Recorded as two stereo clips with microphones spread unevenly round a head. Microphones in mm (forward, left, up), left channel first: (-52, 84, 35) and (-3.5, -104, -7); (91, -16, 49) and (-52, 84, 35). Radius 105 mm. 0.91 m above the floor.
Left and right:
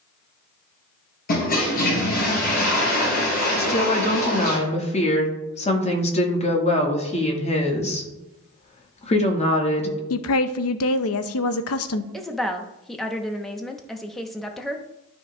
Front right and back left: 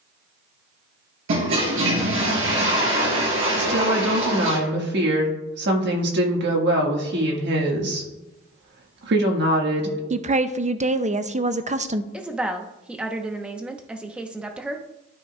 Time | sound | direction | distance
1.3 | a toilet flushing | 145° left | 3 m
3.6 | a woman speaking | 165° left | 1.9 m
10.1 | a woman speaking | 100° left | 0.6 m
12.1 | a woman speaking | 145° right | 0.9 m